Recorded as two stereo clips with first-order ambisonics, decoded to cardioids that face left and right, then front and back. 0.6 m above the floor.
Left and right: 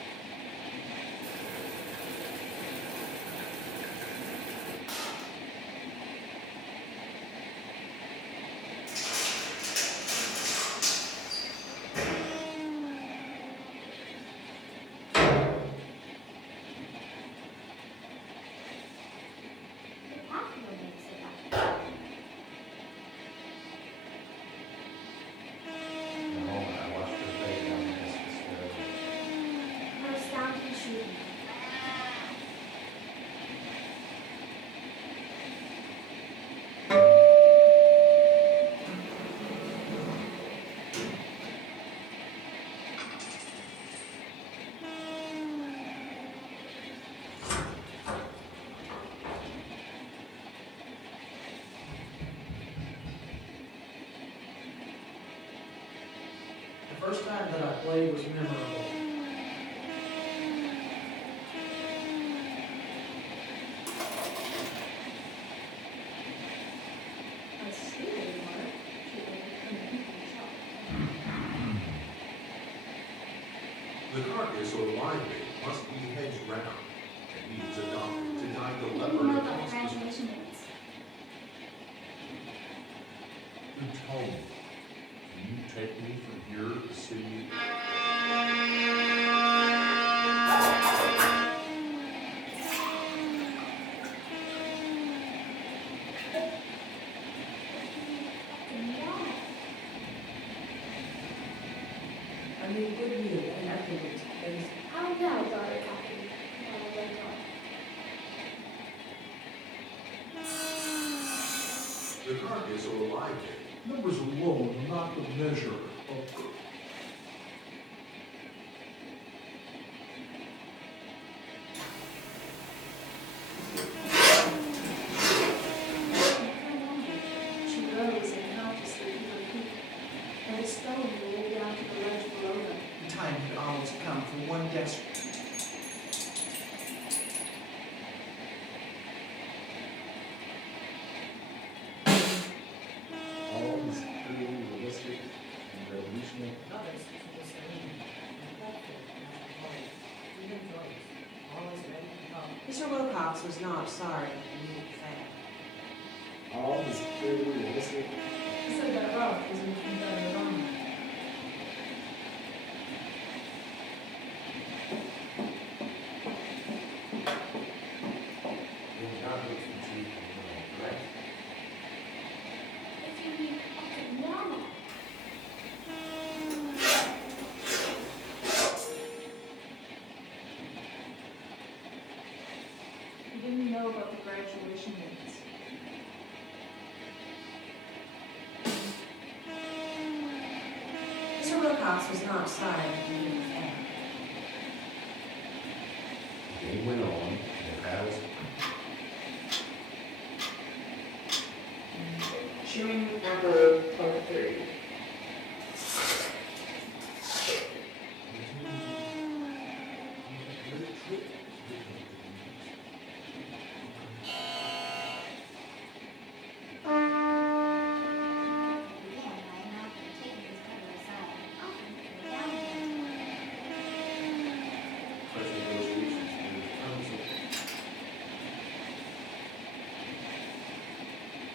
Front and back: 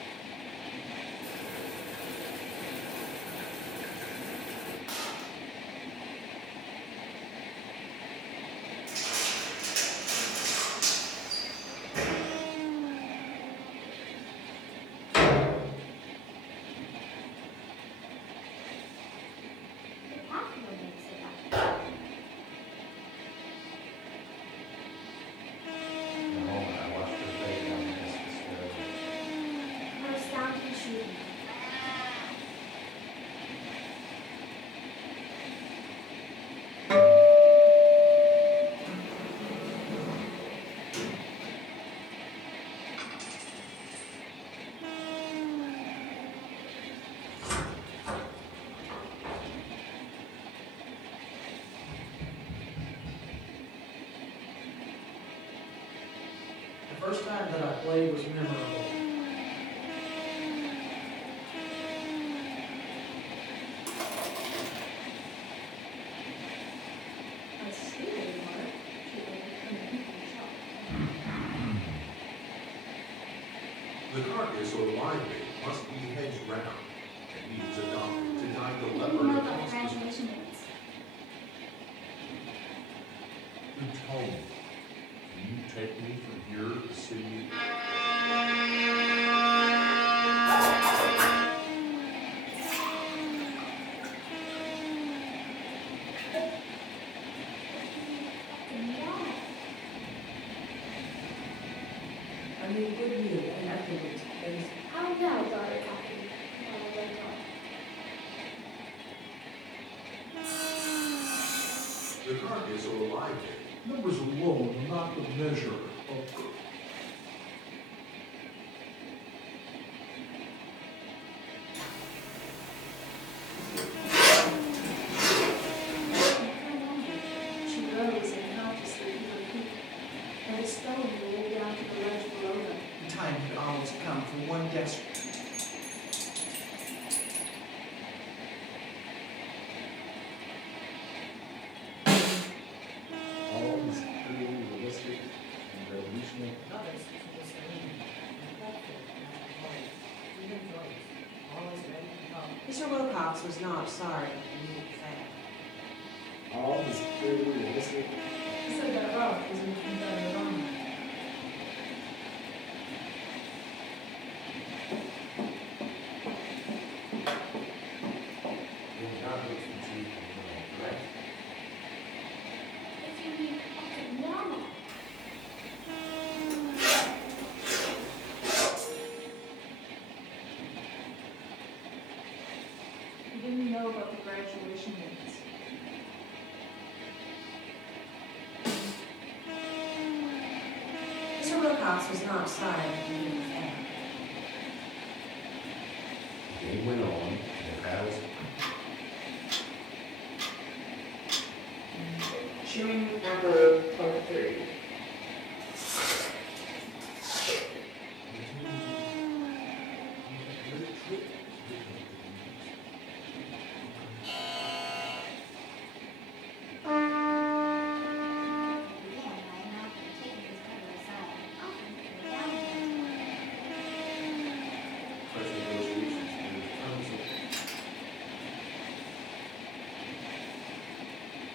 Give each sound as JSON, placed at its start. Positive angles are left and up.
{"t": 1.2, "sound": "boiling", "azimuth_deg": -90, "distance_m": 0.7}
{"t": 4.9, "sound": "a gunshot", "azimuth_deg": -170, "distance_m": 0.6}
{"t": 8.9, "sound": "crushing", "azimuth_deg": 155, "distance_m": 0.5}
{"t": 15.1, "sound": "a door slam", "azimuth_deg": 20, "distance_m": 0.5}
{"t": 20.1, "sound": "a woman speaking", "azimuth_deg": 35, "distance_m": 1.1}
{"t": 21.5, "sound": "knocking", "azimuth_deg": -175, "distance_m": 1.2}
{"t": 26.3, "sound": "a man speaking", "azimuth_deg": -135, "distance_m": 0.6}
{"t": 30.0, "sound": "a woman speaking", "azimuth_deg": -35, "distance_m": 1.0}
{"t": 31.5, "sound": "a cat meowing", "azimuth_deg": 175, "distance_m": 0.8}
{"t": 36.9, "sound": "a guitar", "azimuth_deg": 170, "distance_m": 0.8}
{"t": 38.8, "sound": "a sliding door", "azimuth_deg": -115, "distance_m": 0.7}
{"t": 43.0, "sound": "a dropped coin", "azimuth_deg": 155, "distance_m": 1.3}
{"t": 47.3, "sound": "a cupboard door", "azimuth_deg": 100, "distance_m": 0.6}
{"t": 51.8, "sound": "tapping", "azimuth_deg": 125, "distance_m": 1.3}
{"t": 56.9, "sound": "a man speaking", "azimuth_deg": 100, "distance_m": 1.6}
{"t": 63.9, "sound": "crushing", "azimuth_deg": 175, "distance_m": 0.8}
{"t": 67.6, "sound": "a woman speaking", "azimuth_deg": 35, "distance_m": 1.1}
{"t": 70.9, "sound": "throat clearing", "azimuth_deg": 105, "distance_m": 0.6}
{"t": 74.1, "sound": "a man speaking", "azimuth_deg": -145, "distance_m": 0.8}
{"t": 78.9, "sound": "a woman speaking", "azimuth_deg": -150, "distance_m": 0.6}
{"t": 83.8, "sound": "a man speaking", "azimuth_deg": -125, "distance_m": 1.4}
{"t": 87.5, "sound": "a violin", "azimuth_deg": -100, "distance_m": 1.0}
{"t": 90.5, "sound": "a zipper", "azimuth_deg": -120, "distance_m": 1.4}
{"t": 92.5, "sound": "a splash", "azimuth_deg": -170, "distance_m": 1.7}
{"t": 97.7, "sound": "a woman speaking", "azimuth_deg": -65, "distance_m": 1.0}
{"t": 99.9, "sound": "a phone buzzing", "azimuth_deg": 130, "distance_m": 0.6}
{"t": 102.6, "sound": "a woman speaking", "azimuth_deg": 130, "distance_m": 1.6}
{"t": 104.9, "sound": "a woman speaking", "azimuth_deg": -170, "distance_m": 1.6}
{"t": 110.4, "sound": "sawing", "azimuth_deg": 155, "distance_m": 1.4}
{"t": 112.2, "sound": "a man speaking", "azimuth_deg": -135, "distance_m": 1.1}
{"t": 113.8, "sound": "a man speaking", "azimuth_deg": 105, "distance_m": 1.1}
{"t": 116.3, "sound": "a splash", "azimuth_deg": 165, "distance_m": 1.7}
{"t": 121.7, "sound": "a zipper", "azimuth_deg": -100, "distance_m": 1.3}
{"t": 126.4, "sound": "a woman speaking", "azimuth_deg": -65, "distance_m": 0.9}
{"t": 133.0, "sound": "a man speaking", "azimuth_deg": -170, "distance_m": 0.6}
{"t": 135.1, "sound": "a clink", "azimuth_deg": 125, "distance_m": 1.2}
{"t": 142.1, "sound": "a snare drum", "azimuth_deg": 170, "distance_m": 1.8}
{"t": 143.4, "sound": "a man speaking", "azimuth_deg": -65, "distance_m": 0.9}
{"t": 146.6, "sound": "a man speaking", "azimuth_deg": -140, "distance_m": 0.9}
{"t": 152.7, "sound": "a woman speaking", "azimuth_deg": 70, "distance_m": 0.6}
{"t": 156.5, "sound": "a man speaking", "azimuth_deg": 15, "distance_m": 0.6}
{"t": 158.6, "sound": "a woman speaking", "azimuth_deg": 170, "distance_m": 1.8}
{"t": 164.9, "sound": "running footsteps", "azimuth_deg": 15, "distance_m": 0.7}
{"t": 168.9, "sound": "a man speaking", "azimuth_deg": 160, "distance_m": 1.8}
{"t": 173.0, "sound": "a woman speaking", "azimuth_deg": 180, "distance_m": 1.0}
{"t": 174.9, "sound": "a zipper", "azimuth_deg": 165, "distance_m": 1.5}
{"t": 178.8, "sound": "a chime", "azimuth_deg": 145, "distance_m": 0.7}
{"t": 183.3, "sound": "a woman speaking", "azimuth_deg": 120, "distance_m": 1.3}
{"t": 188.7, "sound": "a snare drum", "azimuth_deg": 55, "distance_m": 0.6}
{"t": 191.4, "sound": "a woman speaking", "azimuth_deg": 145, "distance_m": 1.5}
{"t": 196.5, "sound": "a man speaking", "azimuth_deg": 0, "distance_m": 0.8}
{"t": 198.4, "sound": "ticking", "azimuth_deg": 160, "distance_m": 1.5}
{"t": 201.9, "sound": "chewing", "azimuth_deg": 95, "distance_m": 0.6}
{"t": 208.3, "sound": "a man speaking", "azimuth_deg": 20, "distance_m": 0.9}
{"t": 214.2, "sound": "a buzzer", "azimuth_deg": -140, "distance_m": 0.8}
{"t": 216.8, "sound": "a trumpet", "azimuth_deg": 120, "distance_m": 0.8}
{"t": 218.8, "sound": "a woman speaking", "azimuth_deg": -115, "distance_m": 1.0}
{"t": 225.3, "sound": "a man speaking", "azimuth_deg": -90, "distance_m": 1.1}
{"t": 227.3, "sound": "a camera shutter", "azimuth_deg": -170, "distance_m": 1.8}